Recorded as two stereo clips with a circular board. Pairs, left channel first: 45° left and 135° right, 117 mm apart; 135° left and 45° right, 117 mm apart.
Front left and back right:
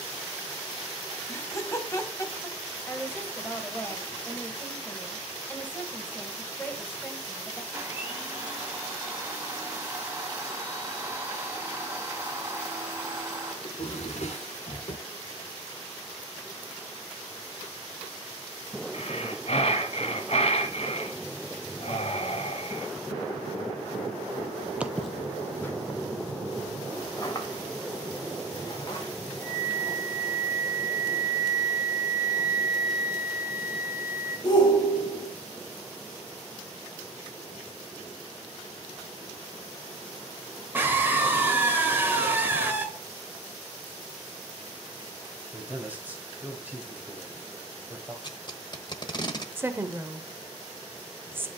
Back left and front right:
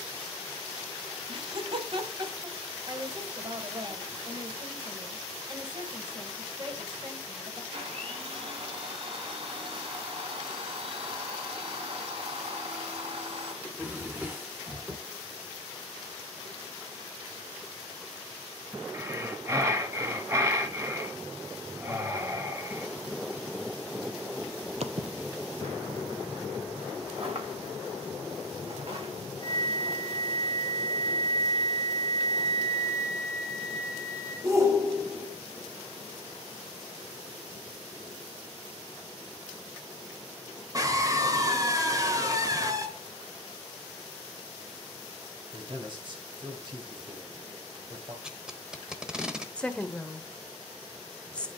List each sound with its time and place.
1.3 s laughter: 15° right, 1.6 m
2.9 s a woman speaking: 25° right, 1.8 m
7.7 s a blender: 65° right, 2.5 m
13.6 s a drawer: 30° left, 1.5 m
18.9 s breathing: 20° left, 1.3 m
24.8 s footsteps: 55° right, 0.7 m; by 29.1 s 10° right, 4 m
29.4 s a flute: 45° right, 4 m
34.4 s a shout: 10° left, 2 m
40.7 s a scream: 75° right, 1.7 m
45.5 s a man speaking: 65° right, 2 m
48.2 s tape being pulled: 35° left, 1.1 m
49.5 s a woman speaking: 160° right, 0.9 m